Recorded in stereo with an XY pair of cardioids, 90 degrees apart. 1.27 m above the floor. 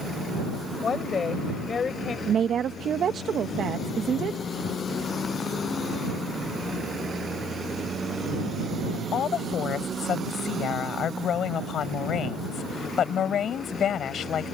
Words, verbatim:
One day, Mary came... Made out of pure vegetable fats, isn't it? All the forests of the Sierra are growing upon moraines, but moraines vanish like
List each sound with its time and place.
0.8 s a woman speaking: 50° left
2.3 s a woman speaking: 65° right
9.1 s a woman speaking: 65° left